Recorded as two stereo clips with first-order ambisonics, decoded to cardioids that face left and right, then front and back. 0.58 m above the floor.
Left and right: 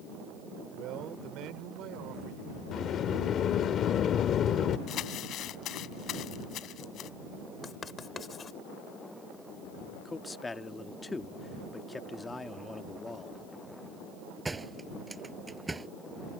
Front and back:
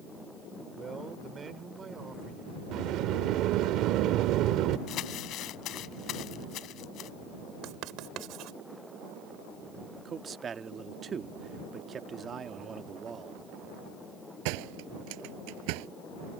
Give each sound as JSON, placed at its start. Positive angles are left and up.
{"t": 0.7, "sound": "a man speaking", "azimuth_deg": -115}
{"t": 2.7, "sound": "a sliding door", "azimuth_deg": 145}
{"t": 4.9, "sound": "crumpling", "azimuth_deg": 45}
{"t": 7.6, "sound": "writing", "azimuth_deg": 155}
{"t": 10.1, "sound": "a man speaking", "azimuth_deg": 150}
{"t": 14.4, "sound": "a door slam", "azimuth_deg": -170}